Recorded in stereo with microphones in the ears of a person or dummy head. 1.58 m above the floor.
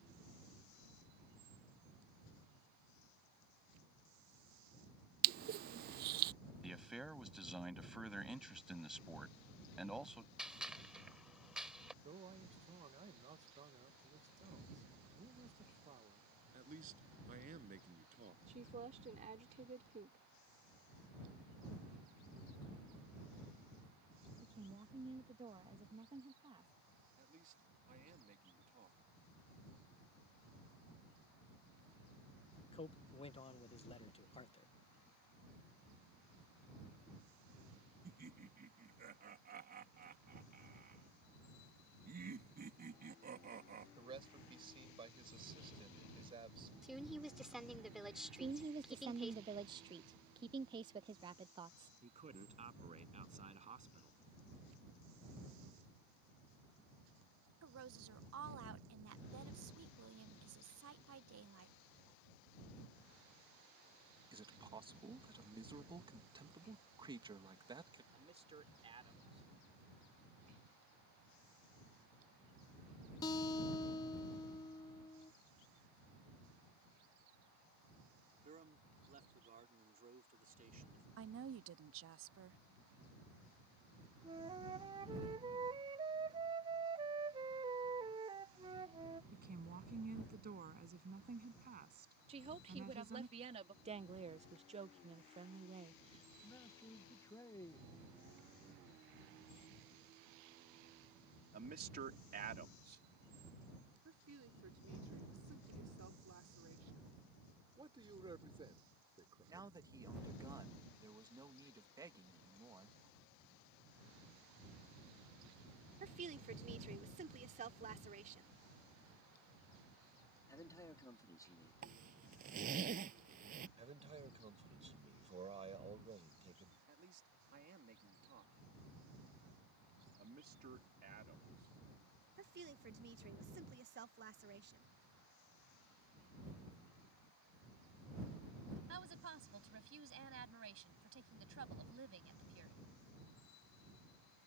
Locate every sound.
5.2 s crushing: 50° right (ahead or behind)
6.6 s a man speaking: centre (ahead or behind)
10.4 s a gunshot: 5° right (ahead or behind)
12.0 s a man speaking: 30° right (ahead or behind)
16.5 s a man speaking: 45° right (ahead or behind)
18.5 s a woman speaking: 40° right (ahead or behind)
24.4 s a woman speaking: 25° right (ahead or behind)
27.2 s a man speaking: 45° right (ahead or behind)
32.7 s a man speaking: 30° left (ahead or behind)
38.0 s laughter: 45° right (ahead or behind)
44.0 s a man speaking: 30° right (ahead or behind)
46.8 s a woman speaking: centre (ahead or behind)
48.3 s a woman speaking: 25° right (ahead or behind)
52.0 s a man speaking: 35° right (ahead or behind)
57.6 s a woman speaking: 80° right
64.3 s a man speaking: 25° right (ahead or behind)
68.1 s a man speaking: 30° right (ahead or behind)
73.2 s a guitar: 25° left (ahead or behind)
78.4 s a man speaking: 40° right (ahead or behind)
81.2 s a woman speaking: 70° right (ahead or behind)
84.2 s a flute: 25° right (ahead or behind)
89.3 s a woman speaking: 45° right (ahead or behind)
92.3 s a woman speaking: 35° right (ahead or behind)
93.8 s a woman speaking: 30° right (ahead or behind)
96.4 s a man speaking: 15° left (ahead or behind)
101.5 s a man speaking: 50° right (ahead or behind)
104.0 s a woman speaking: 85° right
107.8 s a man speaking: 25° right (ahead or behind)
109.5 s a man speaking: 15° right (ahead or behind)
116.0 s a woman speaking: 40° right (ahead or behind)
120.5 s a man speaking: 20° left (ahead or behind)
121.8 s a zipper: 50° right (ahead or behind)
123.8 s a man speaking: 30° right (ahead or behind)
126.9 s a man speaking: 55° right (ahead or behind)
130.2 s a man speaking: 50° right (ahead or behind)
132.4 s a woman speaking: 50° right (ahead or behind)
138.9 s a woman speaking: 75° right (ahead or behind)